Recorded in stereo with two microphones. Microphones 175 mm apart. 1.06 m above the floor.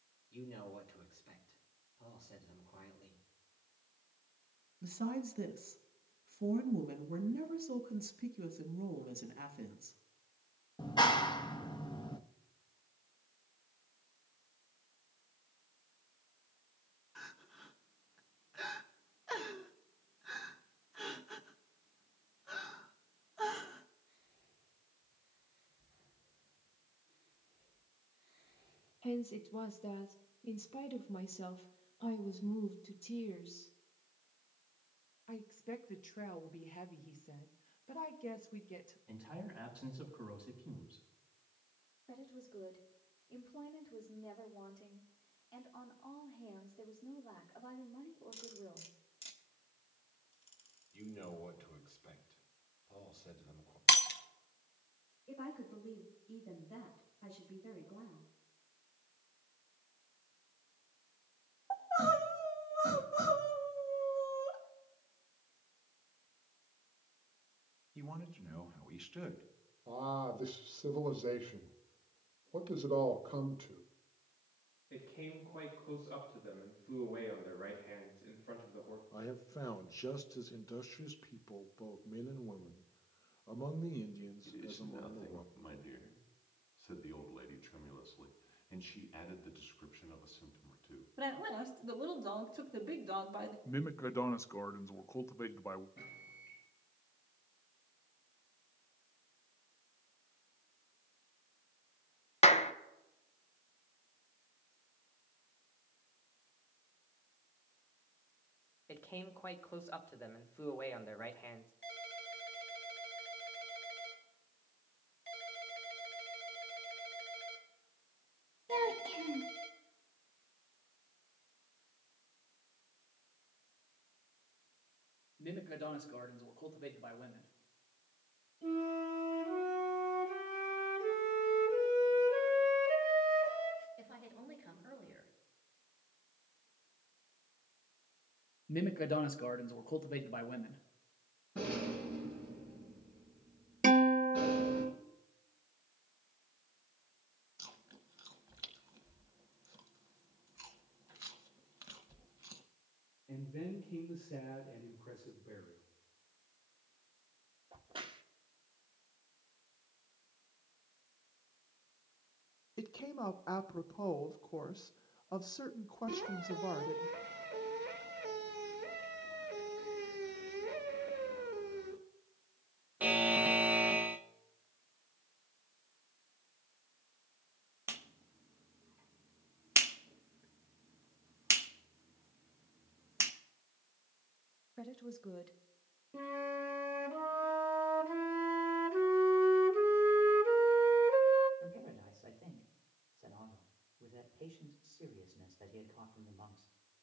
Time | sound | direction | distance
0.3 | a man speaking | 70° left (ahead or behind) | 3 m
4.8 | a woman speaking | 60° right (ahead or behind) | 1.3 m
10.8 | a clap | 25° left (ahead or behind) | 0.6 m
17.1 | crying | centre (ahead or behind) | 0.8 m
24.1 | whispering | 70° left (ahead or behind) | 8 m
29.0 | a woman speaking | 35° left (ahead or behind) | 1.3 m
35.3 | a woman speaking | 45° left (ahead or behind) | 1.1 m
39.1 | a man speaking | 5° right (ahead or behind) | 5.5 m
42.1 | a woman speaking | 25° left (ahead or behind) | 3 m
48.3 | cutlery clinking | 35° left (ahead or behind) | 1.2 m
50.9 | a man speaking | 60° left (ahead or behind) | 3.5 m
53.9 | breaking glass | 70° left (ahead or behind) | 0.9 m
55.3 | a woman speaking | 40° left (ahead or behind) | 5.5 m
61.7 | crying | 20° left (ahead or behind) | 1.7 m
68.0 | a man speaking | 5° right (ahead or behind) | 1.3 m
69.9 | a man speaking | 30° right (ahead or behind) | 0.9 m
74.9 | a man speaking | 80° left | 5.5 m
79.1 | a man speaking | 20° left (ahead or behind) | 1.1 m
84.4 | a man speaking | 35° left (ahead or behind) | 3 m
91.2 | a woman speaking | 25° right (ahead or behind) | 2.5 m
93.7 | a man speaking | 15° left (ahead or behind) | 0.6 m
96.0 | a microwave | 85° left | 6 m
102.4 | a clap | 40° left (ahead or behind) | 0.6 m
108.9 | a man speaking | 15° left (ahead or behind) | 1.2 m
111.8 | a ringtone | 75° left (ahead or behind) | 1.7 m
118.7 | a child speaking | 30° right (ahead or behind) | 1.1 m
125.4 | a man speaking | 70° left (ahead or behind) | 3 m
128.6 | a flute | 60° left (ahead or behind) | 5.5 m
134.0 | a woman speaking | 10° right (ahead or behind) | 5.5 m
138.7 | a man speaking | 55° left (ahead or behind) | 0.7 m
141.6 | a rattle | 10° left (ahead or behind) | 5.5 m
143.8 | a guitar | 50° right (ahead or behind) | 0.9 m
147.6 | chewing | 15° right (ahead or behind) | 1.0 m
153.3 | a man speaking | 55° left (ahead or behind) | 3.5 m
157.7 | a crack | 30° right (ahead or behind) | 0.6 m
162.8 | a woman speaking | 20° left (ahead or behind) | 0.5 m
166.1 | a squeak | 70° right (ahead or behind) | 1.0 m
173.0 | a buzzer | 10° right (ahead or behind) | 0.7 m
177.9 | a clap | 15° right (ahead or behind) | 0.7 m
184.8 | a woman speaking | 5° left (ahead or behind) | 0.9 m
186.1 | a flute | 10° right (ahead or behind) | 0.9 m
191.6 | a man speaking | 35° right (ahead or behind) | 3 m